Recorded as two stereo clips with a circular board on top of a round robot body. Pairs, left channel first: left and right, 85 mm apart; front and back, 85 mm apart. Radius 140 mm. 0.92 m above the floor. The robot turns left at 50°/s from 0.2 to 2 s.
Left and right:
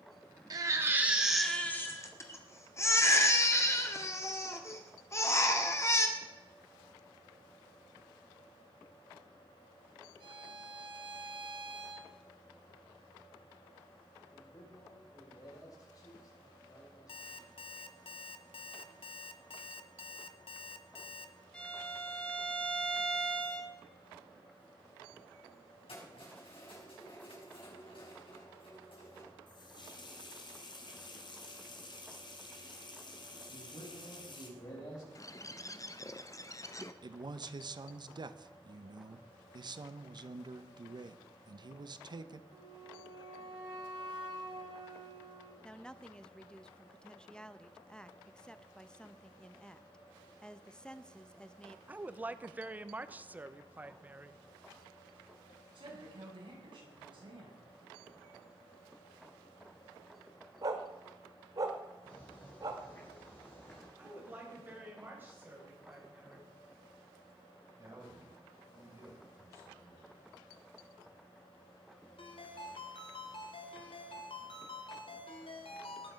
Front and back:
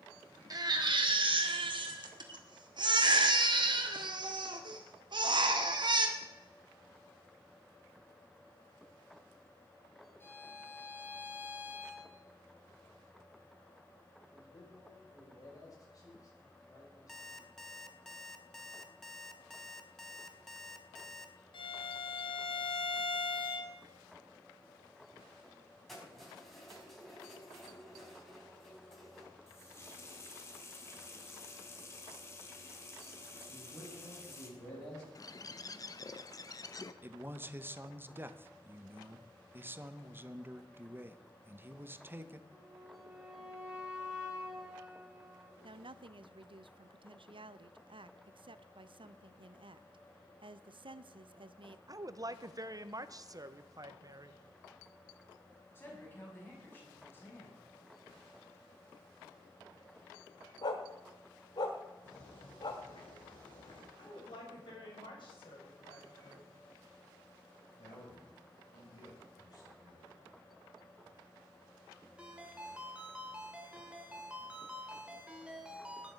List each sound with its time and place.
0.5 s a baby crying: 135° right, 1.6 m; by 6.1 s 150° left, 1.6 m
10.2 s a violin: 65° right, 2 m
14.3 s a man speaking: 45° left, 5 m
17.1 s an alarm clock: 85° left, 0.6 m
21.5 s a violin: 15° left, 1.5 m
25.9 s keys jangling: 85° left, 6 m
29.5 s a running tap: 60° left, 2.0 m
33.5 s a man speaking: 50° left, 6.5 m
35.1 s a bird: 40° left, 0.8 m
37.0 s a man speaking: 115° right, 0.9 m
42.5 s a flute: 100° right, 3 m
45.6 s a woman speaking: 170° left, 0.7 m
51.9 s a woman speaking: 155° right, 0.9 m
55.8 s a woman speaking: 65° right, 6.5 m
60.6 s a dog barking: 40° right, 1.0 m
62.0 s footsteps: 25° left, 5.5 m; by 63.9 s 30° left, 4 m
64.0 s a woman speaking: 20° right, 5.5 m
67.8 s a man speaking: 35° right, 8 m
72.2 s a ringtone: 100° left, 2 m